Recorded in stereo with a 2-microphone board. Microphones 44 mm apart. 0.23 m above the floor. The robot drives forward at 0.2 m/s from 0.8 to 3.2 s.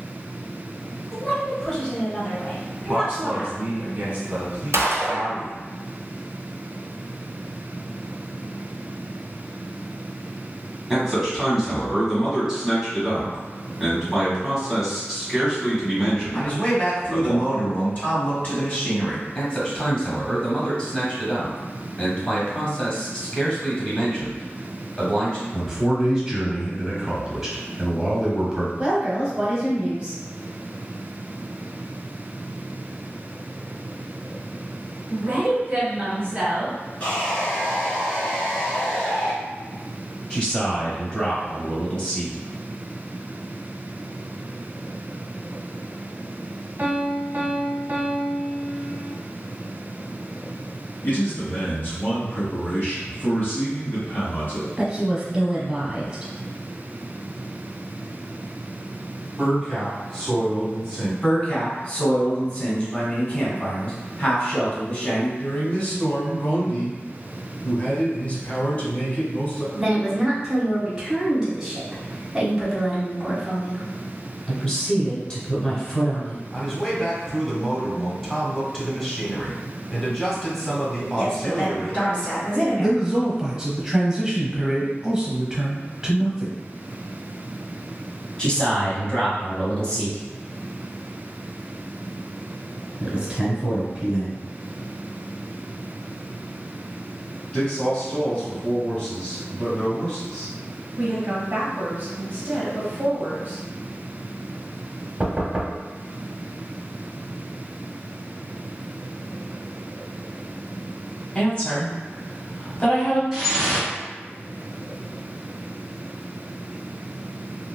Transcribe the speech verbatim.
Then let me put it in another way. What slows me against those who are At such times, however, the mother snatched it up, and by a process scarcely to be mentioned. On his way back through the motorroom, Tom looked to the machinery. At such times, however, the mother snatched it up, and by a process scarcely to be mentioned, obliged. On four days' journey had been accomplished, and while they were part. Well, girls, what is your news? Very good, Mamselle. She sighed and dropped onto a little seat. It is the man's one preparation for receiving the palliative. But he was ill-advised. Fur cap, soiled and singed. Fur cap, soiled and singed by many campfires, half sheltered the shaggy. During this storm, Rondi, who had it in his power to make it most of. Then it was not till your return to the ship that you put the letter in the portfolio. I proceeded to put my foot on it. On his way back through the motorroom, Tom looked to the machinery and adjusted some of the auxiliary. Yes, Darmstadt was in it. Then the zoophytes of the transition period also returned to nothing. She sighed and dropped onto a little seat. It was ten forty p m Dick saw stalls for four horses, but no horses. We had gone backwards instead of forwards. Answer that I have a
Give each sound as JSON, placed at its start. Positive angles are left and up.
{"t": 1.1, "sound": "a woman speaking", "side_deg": 15, "distance_m": 1.4}
{"t": 2.9, "sound": "a man speaking", "side_deg": -35, "distance_m": 1.1}
{"t": 4.7, "sound": "a gunshot", "side_deg": -80, "distance_m": 0.7}
{"t": 10.9, "sound": "a man speaking", "side_deg": -10, "distance_m": 1.6}
{"t": 16.3, "sound": "a man speaking", "side_deg": 40, "distance_m": 2.0}
{"t": 19.4, "sound": "a man speaking", "side_deg": 25, "distance_m": 1.1}
{"t": 25.5, "sound": "a man speaking", "side_deg": -10, "distance_m": 1.0}
{"t": 28.8, "sound": "a woman speaking", "side_deg": -20, "distance_m": 0.9}
{"t": 35.1, "sound": "a woman speaking", "side_deg": -40, "distance_m": 1.9}
{"t": 37.0, "sound": "sawing", "side_deg": 25, "distance_m": 1.3}
{"t": 40.3, "sound": "a man speaking", "side_deg": 20, "distance_m": 0.9}
{"t": 46.8, "sound": "a piano", "side_deg": -45, "distance_m": 1.0}
{"t": 51.0, "sound": "a man speaking", "side_deg": 45, "distance_m": 1.8}
{"t": 54.8, "sound": "a woman speaking", "side_deg": -15, "distance_m": 1.0}
{"t": 59.4, "sound": "a man speaking", "side_deg": 15, "distance_m": 1.6}
{"t": 61.2, "sound": "a man speaking", "side_deg": 40, "distance_m": 1.7}
{"t": 65.4, "sound": "a man speaking", "side_deg": 40, "distance_m": 1.3}
{"t": 69.8, "sound": "a woman speaking", "side_deg": -10, "distance_m": 1.2}
{"t": 74.5, "sound": "a woman speaking", "side_deg": 20, "distance_m": 1.0}
{"t": 76.5, "sound": "a man speaking", "side_deg": 15, "distance_m": 1.0}
{"t": 81.2, "sound": "a woman speaking", "side_deg": 30, "distance_m": 1.9}
{"t": 82.8, "sound": "a man speaking", "side_deg": -15, "distance_m": 0.9}
{"t": 88.4, "sound": "a man speaking", "side_deg": 20, "distance_m": 1.3}
{"t": 93.0, "sound": "a man speaking", "side_deg": -20, "distance_m": 1.2}
{"t": 97.5, "sound": "a man speaking", "side_deg": 25, "distance_m": 1.4}
{"t": 101.0, "sound": "a woman speaking", "side_deg": -35, "distance_m": 1.2}
{"t": 105.2, "sound": "knocking", "side_deg": -20, "distance_m": 1.0}
{"t": 111.3, "sound": "a woman speaking", "side_deg": 25, "distance_m": 1.2}
{"t": 113.3, "sound": "dripping", "side_deg": -5, "distance_m": 1.9}